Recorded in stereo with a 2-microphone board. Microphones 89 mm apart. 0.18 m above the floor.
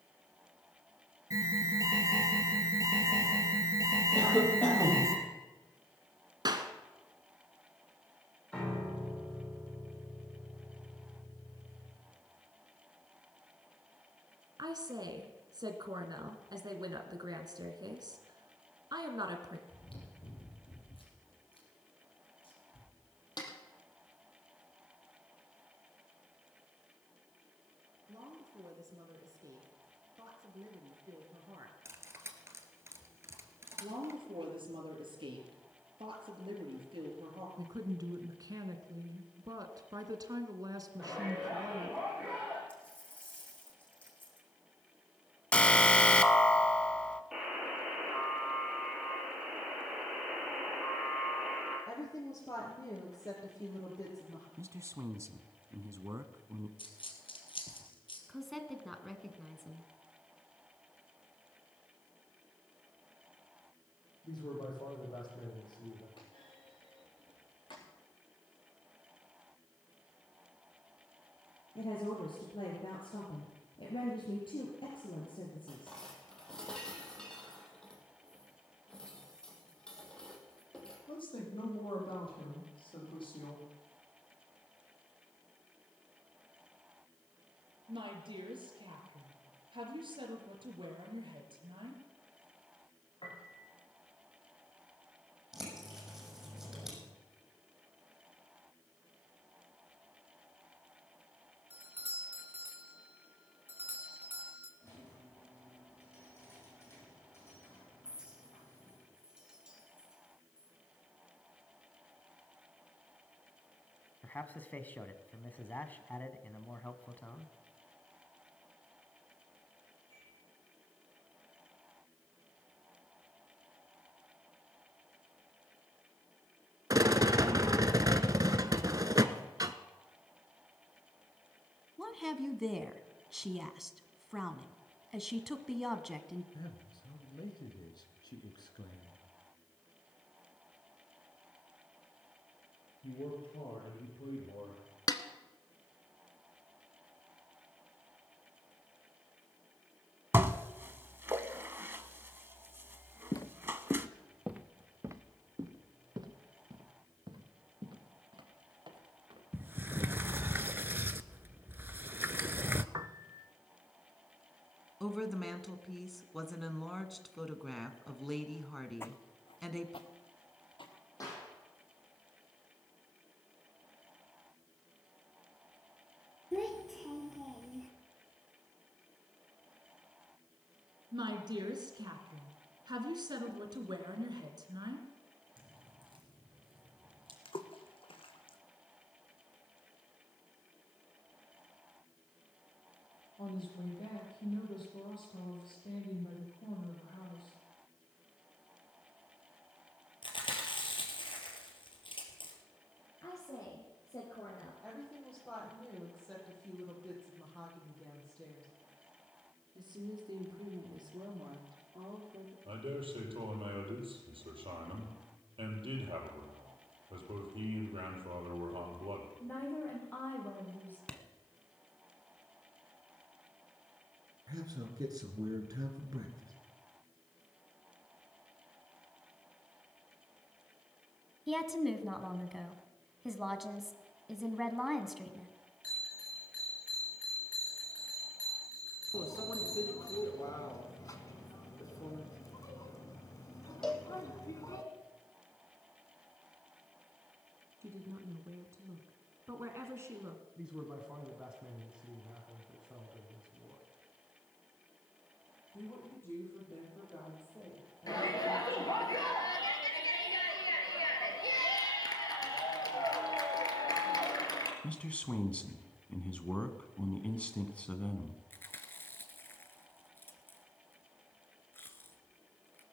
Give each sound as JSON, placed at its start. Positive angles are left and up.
{"t": 1.3, "sound": "an alarm", "side_deg": -40, "distance_m": 4.0}
{"t": 4.2, "sound": "a cough", "side_deg": 15, "distance_m": 7.0}
{"t": 6.5, "sound": "a clap", "side_deg": -55, "distance_m": 1.5}
{"t": 8.5, "sound": "a piano", "side_deg": 10, "distance_m": 6.5}
{"t": 14.6, "sound": "a woman speaking", "side_deg": -50, "distance_m": 2.0}
{"t": 19.7, "sound": "chewing", "side_deg": 70, "distance_m": 5.0}
{"t": 23.4, "sound": "a snare drum", "side_deg": 50, "distance_m": 4.0}
{"t": 28.1, "sound": "a woman speaking", "side_deg": -40, "distance_m": 3.0}
{"t": 31.9, "sound": "cutlery clinking", "side_deg": -30, "distance_m": 1.7}
{"t": 33.8, "sound": "a woman speaking", "side_deg": -65, "distance_m": 4.5}
{"t": 37.6, "sound": "a woman speaking", "side_deg": -45, "distance_m": 1.8}
{"t": 41.0, "sound": "a shout", "side_deg": 10, "distance_m": 6.0}
{"t": 42.7, "sound": "a dropped coin", "side_deg": 15, "distance_m": 4.5}
{"t": 45.5, "sound": "an alarm", "side_deg": 15, "distance_m": 0.8}
{"t": 47.3, "sound": "a buzzer", "side_deg": -5, "distance_m": 5.5}
{"t": 51.9, "sound": "a woman speaking", "side_deg": 35, "distance_m": 4.0}
{"t": 54.6, "sound": "a man speaking", "side_deg": -35, "distance_m": 1.1}
{"t": 56.8, "sound": "a dropped coin", "side_deg": 75, "distance_m": 2.0}
{"t": 58.3, "sound": "a woman speaking", "side_deg": 0, "distance_m": 1.8}
{"t": 64.2, "sound": "a man speaking", "side_deg": 55, "distance_m": 7.0}
{"t": 66.2, "sound": "a clunk", "side_deg": 65, "distance_m": 4.5}
{"t": 71.8, "sound": "a woman speaking", "side_deg": 70, "distance_m": 3.5}
{"t": 75.7, "sound": "dishes clattering", "side_deg": 10, "distance_m": 4.0}
{"t": 81.1, "sound": "a woman speaking", "side_deg": 70, "distance_m": 7.5}
{"t": 87.9, "sound": "a woman speaking", "side_deg": -65, "distance_m": 4.0}
{"t": 93.2, "sound": "a piano", "side_deg": 75, "distance_m": 5.5}
{"t": 95.5, "sound": "a bird", "side_deg": -5, "distance_m": 6.5}
{"t": 101.7, "sound": "a doorbell", "side_deg": -20, "distance_m": 2.0}
{"t": 104.8, "sound": "a squeak", "side_deg": 30, "distance_m": 5.5}
{"t": 108.0, "sound": "a clink", "side_deg": -10, "distance_m": 3.0}
{"t": 114.2, "sound": "a man speaking", "side_deg": 20, "distance_m": 1.0}
{"t": 120.1, "sound": "a microwave", "side_deg": 65, "distance_m": 8.5}
{"t": 126.9, "sound": "a rattle", "side_deg": -45, "distance_m": 0.8}
{"t": 132.0, "sound": "a woman speaking", "side_deg": -5, "distance_m": 1.1}
{"t": 136.5, "sound": "a man speaking", "side_deg": 55, "distance_m": 2.0}
{"t": 143.0, "sound": "a man speaking", "side_deg": 70, "distance_m": 4.0}
{"t": 145.1, "sound": "a snare drum", "side_deg": 45, "distance_m": 1.0}
{"t": 150.3, "sound": "dishes clattering", "side_deg": -25, "distance_m": 0.7}
{"t": 153.3, "sound": "footsteps", "side_deg": 40, "distance_m": 0.8}
{"t": 159.5, "sound": "a sliding door", "side_deg": -25, "distance_m": 0.6}
{"t": 162.9, "sound": "a piano", "side_deg": -45, "distance_m": 0.5}
{"t": 165.0, "sound": "a woman speaking", "side_deg": 0, "distance_m": 1.4}
{"t": 169.0, "sound": "footsteps", "side_deg": 25, "distance_m": 0.8}
{"t": 171.2, "sound": "a clap", "side_deg": 40, "distance_m": 6.5}
{"t": 176.5, "sound": "a child speaking", "side_deg": -5, "distance_m": 2.5}
{"t": 181.1, "sound": "a woman speaking", "side_deg": -55, "distance_m": 2.5}
{"t": 185.6, "sound": "dripping", "side_deg": -65, "distance_m": 3.5}
{"t": 187.4, "sound": "a splash", "side_deg": 85, "distance_m": 1.5}
{"t": 193.4, "sound": "a woman speaking", "side_deg": 60, "distance_m": 5.5}
{"t": 200.2, "sound": "chewing", "side_deg": 70, "distance_m": 3.5}
{"t": 203.2, "sound": "a woman speaking", "side_deg": 35, "distance_m": 3.0}
{"t": 204.8, "sound": "a woman speaking", "side_deg": 10, "distance_m": 6.5}
{"t": 209.8, "sound": "a woman speaking", "side_deg": -55, "distance_m": 4.0}
{"t": 212.7, "sound": "a man speaking", "side_deg": -75, "distance_m": 5.0}
{"t": 219.4, "sound": "a woman speaking", "side_deg": 20, "distance_m": 6.0}
{"t": 221.1, "sound": "a clap", "side_deg": 10, "distance_m": 1.1}
{"t": 224.5, "sound": "a man speaking", "side_deg": -45, "distance_m": 2.5}
{"t": 231.5, "sound": "a woman speaking", "side_deg": 0, "distance_m": 1.3}
{"t": 235.8, "sound": "a bell", "side_deg": 10, "distance_m": 7.5}
{"t": 239.1, "sound": "a microwave", "side_deg": 40, "distance_m": 1.7}
{"t": 243.8, "sound": "a cowbell", "side_deg": 5, "distance_m": 1.9}
{"t": 247.8, "sound": "a woman speaking", "side_deg": -30, "distance_m": 1.8}
{"t": 250.6, "sound": "a man speaking", "side_deg": -10, "distance_m": 1.8}
{"t": 255.7, "sound": "a woman speaking", "side_deg": 25, "distance_m": 7.0}
{"t": 258.1, "sound": "a shout", "side_deg": 45, "distance_m": 3.5}
{"t": 264.8, "sound": "a man speaking", "side_deg": 15, "distance_m": 1.4}
{"t": 268.5, "sound": "chewing", "side_deg": 25, "distance_m": 1.4}